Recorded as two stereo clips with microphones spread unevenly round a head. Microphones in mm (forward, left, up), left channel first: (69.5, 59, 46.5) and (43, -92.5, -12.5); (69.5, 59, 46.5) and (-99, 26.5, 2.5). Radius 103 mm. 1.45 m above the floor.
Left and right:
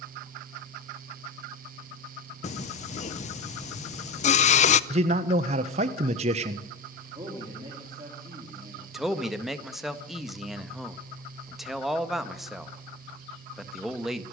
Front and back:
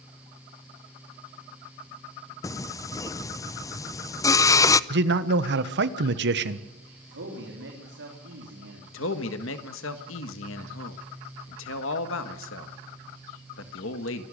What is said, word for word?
I did not know how to fight the magician. He told me to make myself easy and at home and tell all about myself. But the old lady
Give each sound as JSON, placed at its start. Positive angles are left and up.
{"t": 2.4, "sound": "singing", "azimuth_deg": 70, "distance_m": 0.6}
{"t": 4.9, "sound": "a man speaking", "azimuth_deg": -150, "distance_m": 1.2}
{"t": 7.1, "sound": "a man speaking", "azimuth_deg": -170, "distance_m": 3.5}
{"t": 8.9, "sound": "a man speaking", "azimuth_deg": -10, "distance_m": 1.7}